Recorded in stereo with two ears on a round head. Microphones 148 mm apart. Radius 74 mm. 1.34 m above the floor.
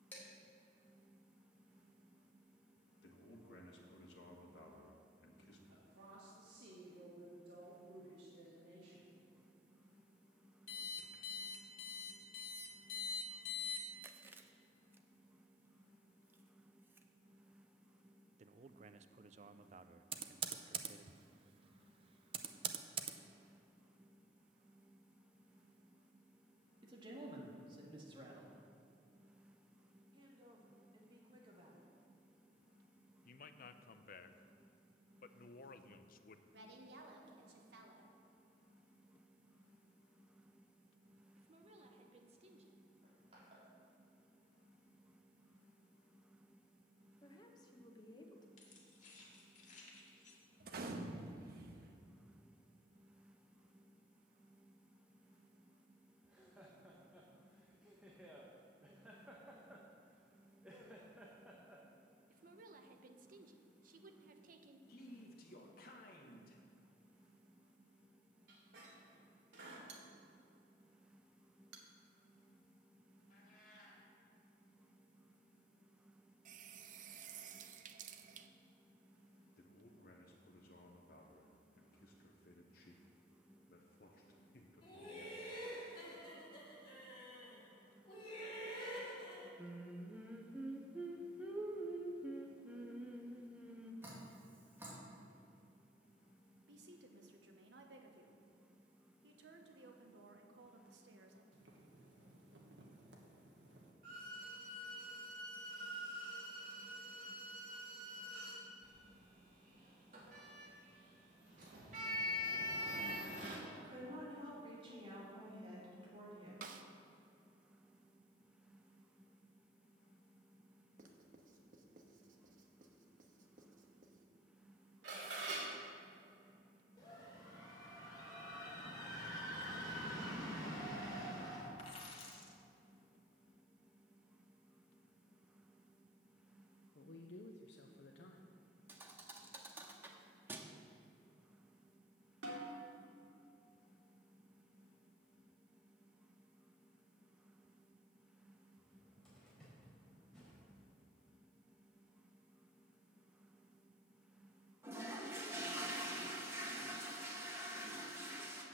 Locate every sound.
0.1 s dishes clattering: 10° left (ahead or behind), 3 m
3.0 s a man speaking: 75° left (ahead or behind), 1.5 m
5.7 s a woman speaking: 70° right (ahead or behind), 2.0 m
10.7 s an alarm clock: 50° left (ahead or behind), 1.5 m
14.0 s chewing: 15° right (ahead or behind), 0.5 m
18.4 s a man speaking: 40° right (ahead or behind), 0.5 m
20.1 s typing on a keyboard: 35° right (ahead or behind), 0.6 m
26.8 s a man speaking: 30° right (ahead or behind), 1.9 m
30.1 s a woman speaking: 30° right (ahead or behind), 2.0 m
33.2 s a man speaking: 55° left (ahead or behind), 0.6 m
36.5 s a woman speaking: 70° right (ahead or behind), 1.7 m
41.4 s a woman speaking: 40° right (ahead or behind), 1.2 m
43.0 s crushing: 40° right (ahead or behind), 4 m
47.2 s a woman speaking: 25° left (ahead or behind), 1.1 m
48.6 s keys jangling: 45° left (ahead or behind), 2.0 m
50.6 s a gunshot: 60° right (ahead or behind), 0.9 m
56.2 s laughter: 5° right (ahead or behind), 1.1 m
62.3 s a woman speaking: 55° right (ahead or behind), 0.9 m
64.9 s a man speaking: 60° left (ahead or behind), 1.7 m
68.5 s a squeak: 75° right (ahead or behind), 2.5 m
69.9 s a bell: 70° right (ahead or behind), 1.4 m
73.3 s a cat meowing: 55° left (ahead or behind), 3 m
76.5 s a running tap: 50° right (ahead or behind), 0.6 m
79.6 s a man speaking: 60° left (ahead or behind), 1.0 m
84.8 s laughter: 35° left (ahead or behind), 4 m
89.6 s singing: 5° right (ahead or behind), 0.9 m
94.0 s dripping: 15° right (ahead or behind), 2.5 m
96.7 s a woman speaking: 75° right (ahead or behind), 1.3 m
101.5 s boiling: 80° right, 1.5 m
104.0 s a violin: 60° right (ahead or behind), 4 m
108.8 s a sliding door: 50° right (ahead or behind), 3 m
113.7 s a woman speaking: 35° right (ahead or behind), 3.5 m
116.6 s a snare drum: 50° right (ahead or behind), 0.7 m
121.0 s writing: 50° right (ahead or behind), 1.0 m
125.0 s dishes clattering: 75° right (ahead or behind), 2.5 m
127.0 s a scream: 25° left (ahead or behind), 4 m
131.8 s a dropped coin: 35° left (ahead or behind), 1.5 m
136.9 s a man speaking: 70° left (ahead or behind), 0.7 m
138.9 s a thud: 10° right (ahead or behind), 0.9 m
142.4 s a snare drum: 80° right, 3 m
148.8 s a cupboard door: 5° left (ahead or behind), 4.5 m
154.8 s a toilet flushing: 15° right (ahead or behind), 1.4 m